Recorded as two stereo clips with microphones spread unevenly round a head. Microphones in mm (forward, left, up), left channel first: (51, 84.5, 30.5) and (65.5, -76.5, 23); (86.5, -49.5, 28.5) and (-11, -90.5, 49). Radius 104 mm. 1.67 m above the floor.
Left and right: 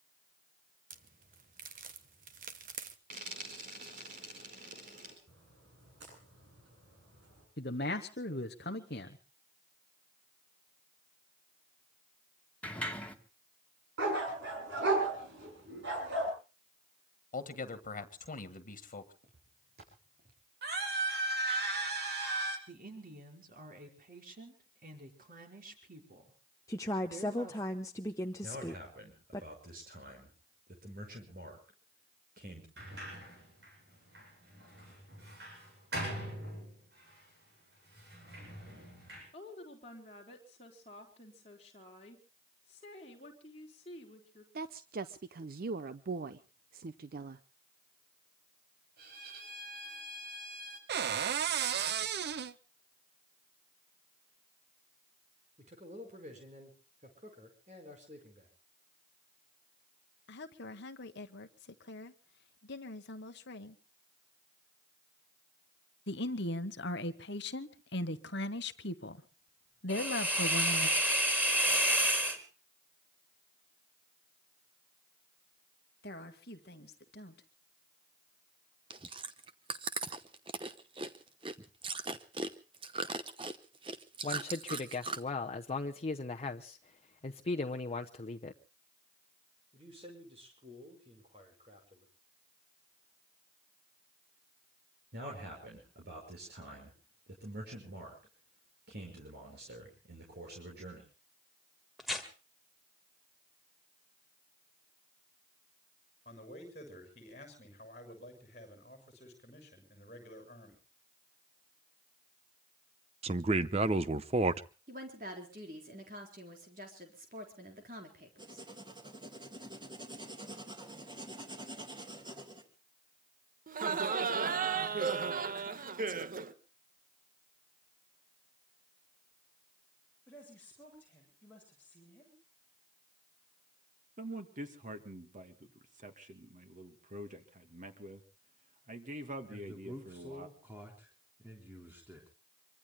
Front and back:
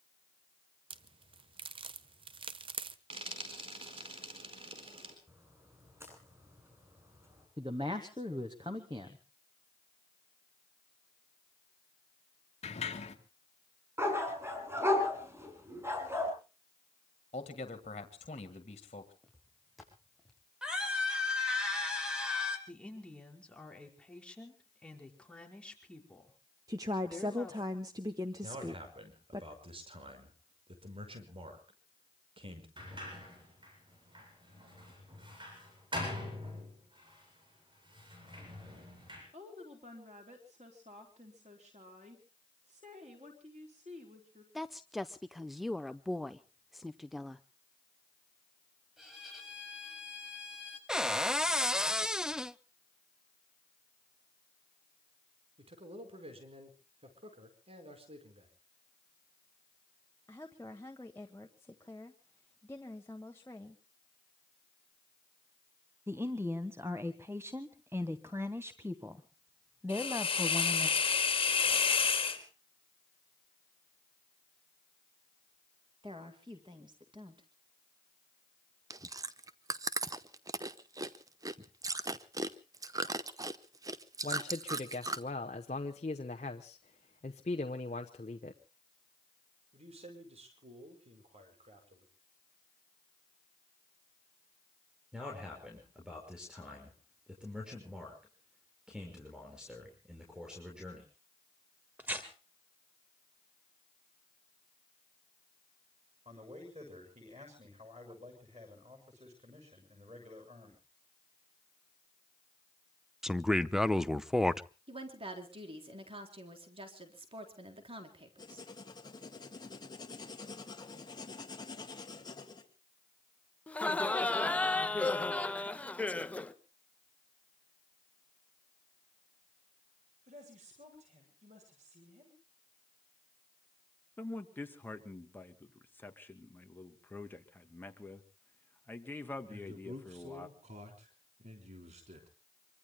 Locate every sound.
0.9 s a crack: 135° right, 1.0 m
3.1 s frying: 135° right, 4.5 m
5.3 s a splash: 95° right, 9.5 m
7.6 s a man speaking: 135° left, 1.0 m
12.6 s a sliding door: 15° left, 2.0 m
14.0 s a dog barking: 95° right, 6.5 m
17.3 s a man speaking: 60° left, 1.6 m
19.2 s footsteps: 75° right, 6.5 m; by 20.4 s 65° right, 5.5 m
20.6 s a scream: 75° right, 8.5 m
22.7 s a woman speaking: 60° right, 5 m
26.7 s a woman speaking: 165° left, 0.7 m
28.4 s a man speaking: 135° right, 5.5 m
32.8 s a sliding door: 120° right, 8.5 m
39.3 s a woman speaking: 155° left, 4 m
44.5 s a woman speaking: 75° right, 0.7 m
49.0 s a violin: 70° right, 8.5 m
50.9 s a cupboard door: 75° right, 0.8 m
55.6 s a man speaking: 140° right, 4.5 m
60.3 s a woman speaking: 100° left, 1.0 m
66.1 s a woman speaking: 125° left, 1.1 m
69.9 s a hiss: 5° right, 4 m
76.0 s a woman speaking: 140° left, 1.9 m
78.9 s chewing: 140° right, 0.7 m
84.2 s a man speaking: 55° left, 0.8 m
89.7 s a man speaking: 150° right, 6.5 m
95.1 s a man speaking: 75° right, 6 m
102.0 s tearing paper: straight behind, 1.5 m
106.2 s a man speaking: 155° left, 6.5 m
113.2 s a man speaking: 95° right, 0.7 m
114.9 s a woman speaking: 135° right, 4 m
118.4 s writing: 25° right, 3 m
123.7 s laughter: 60° right, 1.3 m
130.3 s a woman speaking: straight behind, 8 m
134.2 s a man speaking: 50° right, 2.5 m
139.5 s a man speaking: 165° right, 3.5 m